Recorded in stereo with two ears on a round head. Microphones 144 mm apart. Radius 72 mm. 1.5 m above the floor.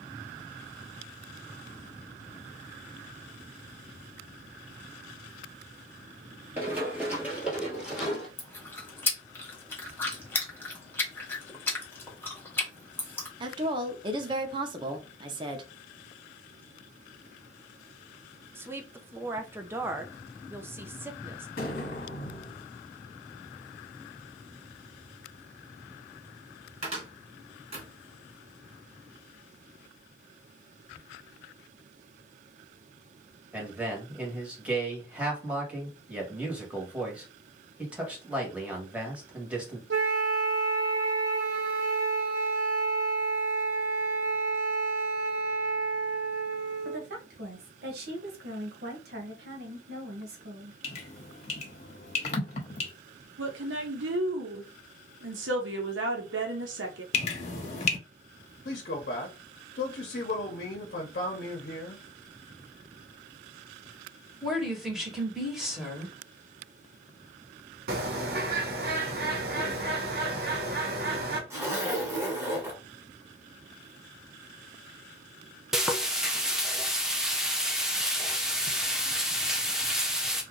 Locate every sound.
6.6 s running footsteps: 15° right (ahead or behind), 1.5 m; by 8.3 s centre (ahead or behind), 2 m
8.4 s chewing: 15° left (ahead or behind), 1.0 m
13.4 s a woman speaking: 30° right (ahead or behind), 0.6 m
18.6 s a woman speaking: 15° right (ahead or behind), 0.5 m
21.6 s an explosion: 55° left (ahead or behind), 1.0 m
26.8 s a cupboard door: 40° right (ahead or behind), 1.9 m
33.5 s a man speaking: 10° right (ahead or behind), 1.4 m
39.9 s a flute: 85° right, 0.8 m
46.9 s a woman speaking: 70° right (ahead or behind), 1.1 m
50.8 s dripping: 40° left (ahead or behind), 1.1 m
53.4 s a woman speaking: 85° right, 0.8 m
57.1 s dripping: 40° left (ahead or behind), 1.0 m
58.6 s a man speaking: 65° left (ahead or behind), 0.8 m
64.4 s a woman speaking: centre (ahead or behind), 1.4 m
67.9 s a bird: 65° right (ahead or behind), 1.0 m
71.5 s a zipper: 15° right (ahead or behind), 1.5 m
75.7 s frying: 5° right (ahead or behind), 0.6 m